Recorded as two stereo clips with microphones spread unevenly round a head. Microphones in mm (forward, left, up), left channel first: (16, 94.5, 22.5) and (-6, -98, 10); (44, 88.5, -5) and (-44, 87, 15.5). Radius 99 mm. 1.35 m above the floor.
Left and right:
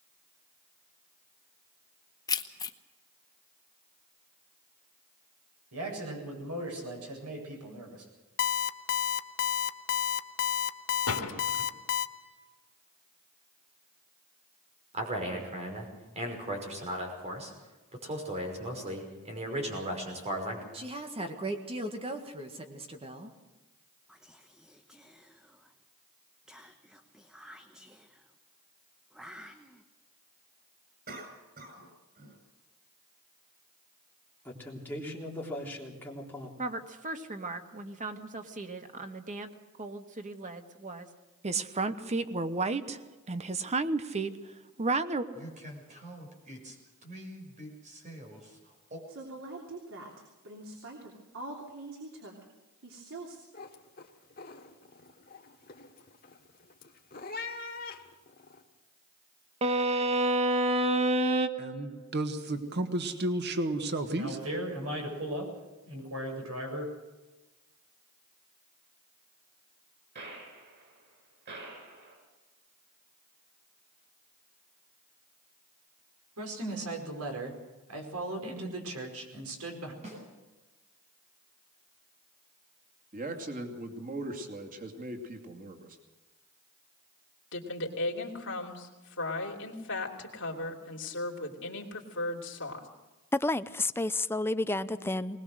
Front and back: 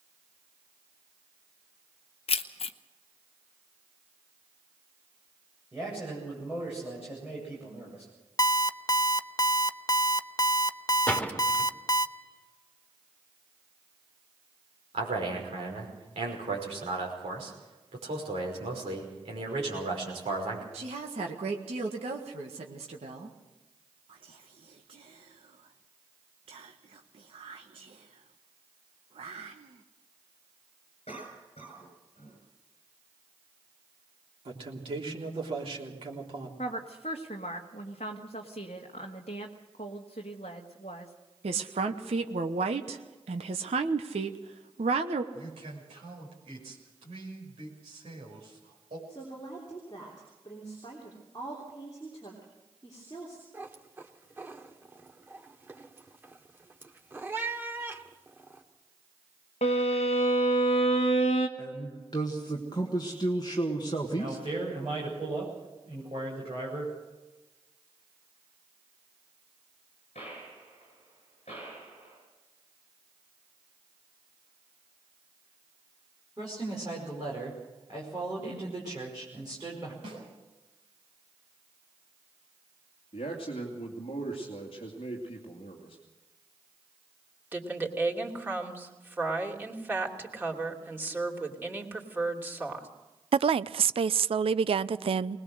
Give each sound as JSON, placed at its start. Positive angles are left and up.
{"t": 2.3, "sound": "keys jangling", "azimuth_deg": 10, "distance_m": 0.8}
{"t": 5.7, "sound": "a man speaking", "azimuth_deg": -95, "distance_m": 7.5}
{"t": 8.4, "sound": "an alarm clock", "azimuth_deg": 50, "distance_m": 0.7}
{"t": 11.1, "sound": "a door slam", "azimuth_deg": 80, "distance_m": 2.0}
{"t": 14.9, "sound": "a man speaking", "azimuth_deg": -155, "distance_m": 5.5}
{"t": 20.7, "sound": "a woman speaking", "azimuth_deg": -160, "distance_m": 1.8}
{"t": 24.1, "sound": "whispering", "azimuth_deg": 175, "distance_m": 0.9}
{"t": 31.1, "sound": "a cough", "azimuth_deg": -55, "distance_m": 7.5}
{"t": 34.5, "sound": "a man speaking", "azimuth_deg": 165, "distance_m": 3.5}
{"t": 36.6, "sound": "a woman speaking", "azimuth_deg": -45, "distance_m": 1.6}
{"t": 41.4, "sound": "a woman speaking", "azimuth_deg": -150, "distance_m": 1.0}
{"t": 45.3, "sound": "a man speaking", "azimuth_deg": -150, "distance_m": 6.0}
{"t": 49.1, "sound": "a woman speaking", "azimuth_deg": -70, "distance_m": 3.0}
{"t": 53.5, "sound": "a cat meowing", "azimuth_deg": 125, "distance_m": 1.7}
{"t": 59.6, "sound": "a violin", "azimuth_deg": -35, "distance_m": 0.9}
{"t": 61.6, "sound": "a man speaking", "azimuth_deg": -60, "distance_m": 1.5}
{"t": 64.2, "sound": "a man speaking", "azimuth_deg": -115, "distance_m": 7.0}
{"t": 70.2, "sound": "a gunshot", "azimuth_deg": -60, "distance_m": 6.5}
{"t": 76.4, "sound": "a woman speaking", "azimuth_deg": -105, "distance_m": 5.0}
{"t": 80.0, "sound": "a snare drum", "azimuth_deg": -155, "distance_m": 6.5}
{"t": 83.1, "sound": "a man speaking", "azimuth_deg": -50, "distance_m": 2.5}
{"t": 87.5, "sound": "a woman speaking", "azimuth_deg": 115, "distance_m": 3.0}
{"t": 93.3, "sound": "a woman speaking", "azimuth_deg": 165, "distance_m": 0.5}